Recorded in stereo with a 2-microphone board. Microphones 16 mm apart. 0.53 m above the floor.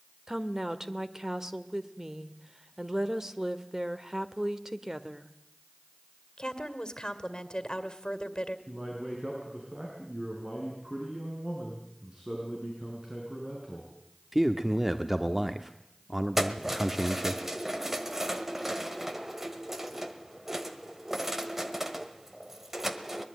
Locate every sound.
0.3 s a woman speaking: 25° right (ahead or behind), 1.6 m
6.4 s a woman speaking: 50° left (ahead or behind), 2 m
8.7 s a man speaking: 40° right (ahead or behind), 5.5 m
14.3 s a man speaking: 10° right (ahead or behind), 1.2 m
16.4 s keys jangling: 20° right (ahead or behind), 1.7 m